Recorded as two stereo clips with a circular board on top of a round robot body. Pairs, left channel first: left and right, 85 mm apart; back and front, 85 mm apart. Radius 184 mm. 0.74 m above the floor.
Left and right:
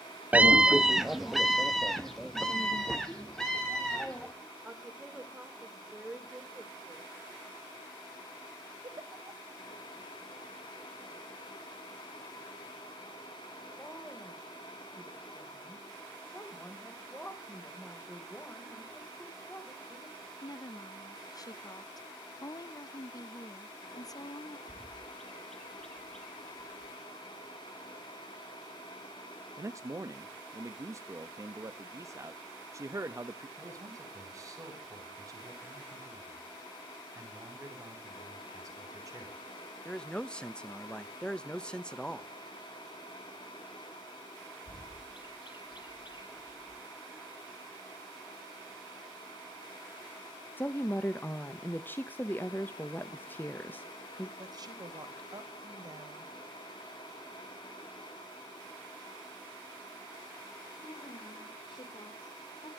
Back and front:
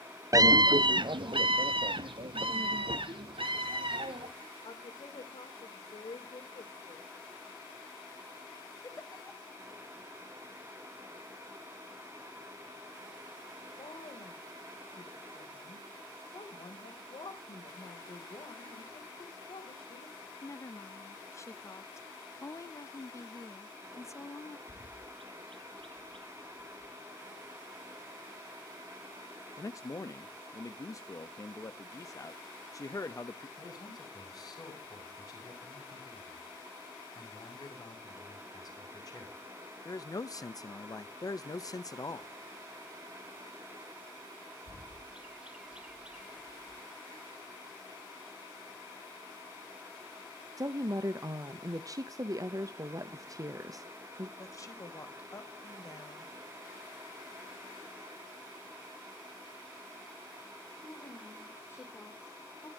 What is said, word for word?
Never mind, she thought. Only let him be here, and so long. The next morning, when the goose girl came to let the geese out, she heard how the pre- There was once a place so poor that she had anything to eat, and wandered about the world asking for charity. There is no sense in our life. There is no sense at all. So he muttered on, and the cheeks of the others were wet with tears. But Sheba walked up and down. She thought, how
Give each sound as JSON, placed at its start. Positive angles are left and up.
{"t": 0.3, "sound": "a scream", "azimuth_deg": -25, "distance_m": 0.5}
{"t": 4.7, "sound": "a woman speaking", "azimuth_deg": -165, "distance_m": 4.5}
{"t": 8.8, "sound": "a giggle", "azimuth_deg": -125, "distance_m": 5.5}
{"t": 13.8, "sound": "a woman speaking", "azimuth_deg": 160, "distance_m": 4.5}
{"t": 20.4, "sound": "a woman speaking", "azimuth_deg": 125, "distance_m": 1.2}
{"t": 24.7, "sound": "a bird", "azimuth_deg": 5, "distance_m": 1.3}
{"t": 29.6, "sound": "a man speaking", "azimuth_deg": -135, "distance_m": 1.6}
{"t": 33.6, "sound": "a man speaking", "azimuth_deg": -140, "distance_m": 8.5}
{"t": 39.9, "sound": "a man speaking", "azimuth_deg": 165, "distance_m": 1.3}
{"t": 44.7, "sound": "a bird", "azimuth_deg": 75, "distance_m": 2.5}
{"t": 50.6, "sound": "a woman speaking", "azimuth_deg": 30, "distance_m": 1.4}
{"t": 54.4, "sound": "a woman speaking", "azimuth_deg": -130, "distance_m": 4.0}
{"t": 60.8, "sound": "a woman speaking", "azimuth_deg": 120, "distance_m": 4.5}